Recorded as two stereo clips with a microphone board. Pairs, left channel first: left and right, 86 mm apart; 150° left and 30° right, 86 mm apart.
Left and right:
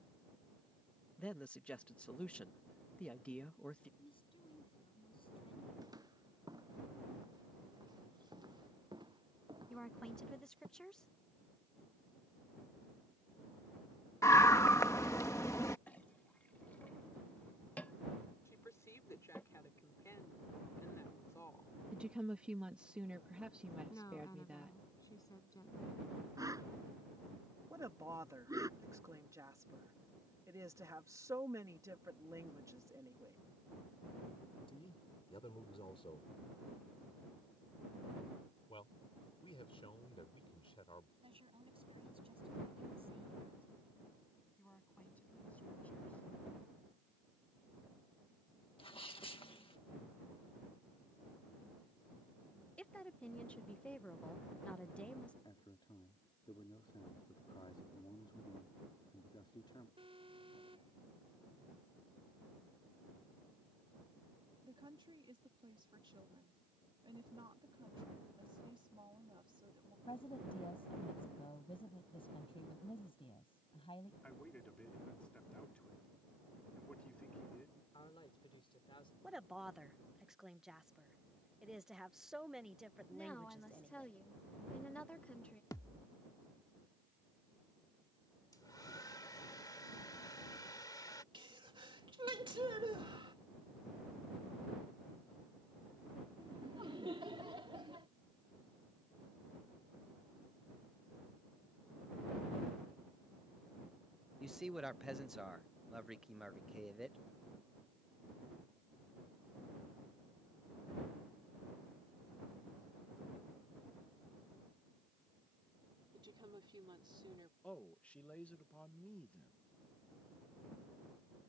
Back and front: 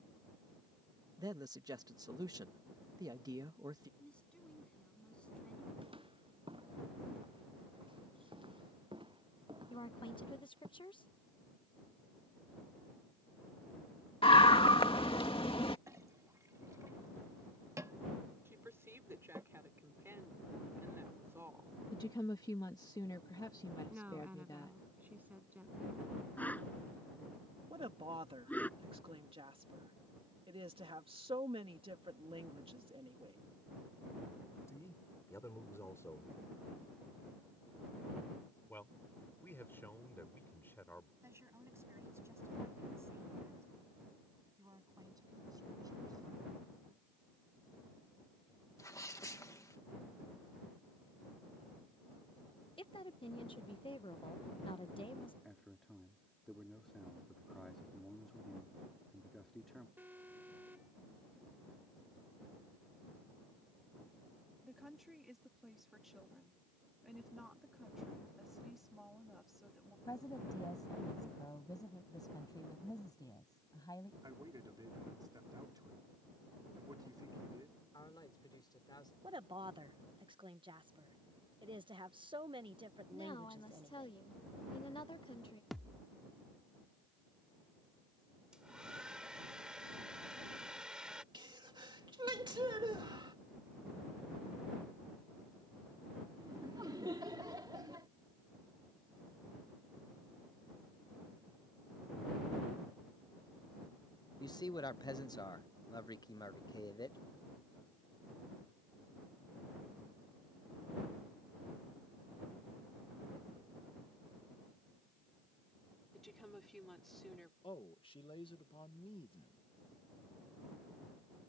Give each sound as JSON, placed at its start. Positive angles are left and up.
{"t": 1.2, "sound": "a man speaking", "azimuth_deg": 15}
{"t": 4.0, "sound": "a woman speaking", "azimuth_deg": 70}
{"t": 5.8, "sound": "footsteps", "azimuth_deg": -45}
{"t": 9.7, "sound": "a woman speaking", "azimuth_deg": 170}
{"t": 14.2, "sound": "a scream", "azimuth_deg": 145}
{"t": 15.9, "sound": "a clink", "azimuth_deg": 20}
{"t": 18.4, "sound": "a woman speaking", "azimuth_deg": 30}
{"t": 21.9, "sound": "a woman speaking", "azimuth_deg": -170}
{"t": 23.9, "sound": "a woman speaking", "azimuth_deg": 40}
{"t": 26.4, "sound": "a whoosh", "azimuth_deg": -140}
{"t": 27.7, "sound": "a woman speaking", "azimuth_deg": -35}
{"t": 34.7, "sound": "a man speaking", "azimuth_deg": 90}
{"t": 38.7, "sound": "a man speaking", "azimuth_deg": 85}
{"t": 41.2, "sound": "a woman speaking", "azimuth_deg": -90}
{"t": 44.6, "sound": "a woman speaking", "azimuth_deg": 15}
{"t": 48.8, "sound": "a sneeze", "azimuth_deg": 95}
{"t": 52.8, "sound": "a woman speaking", "azimuth_deg": 165}
{"t": 55.4, "sound": "a man speaking", "azimuth_deg": 60}
{"t": 60.0, "sound": "an alarm", "azimuth_deg": -100}
{"t": 64.6, "sound": "a woman speaking", "azimuth_deg": -115}
{"t": 70.1, "sound": "a woman speaking", "azimuth_deg": 105}
{"t": 74.2, "sound": "a man speaking", "azimuth_deg": 15}
{"t": 77.9, "sound": "a man speaking", "azimuth_deg": 110}
{"t": 79.2, "sound": "a woman speaking", "azimuth_deg": -5}
{"t": 83.1, "sound": "a woman speaking", "azimuth_deg": 165}
{"t": 85.7, "sound": "a thud", "azimuth_deg": 60}
{"t": 88.5, "sound": "a hair dryer", "azimuth_deg": 50}
{"t": 91.3, "sound": "a sneeze", "azimuth_deg": -65}
{"t": 96.4, "sound": "laughter", "azimuth_deg": -70}
{"t": 104.4, "sound": "a man speaking", "azimuth_deg": -175}
{"t": 116.1, "sound": "a woman speaking", "azimuth_deg": -120}
{"t": 117.6, "sound": "a man speaking", "azimuth_deg": 165}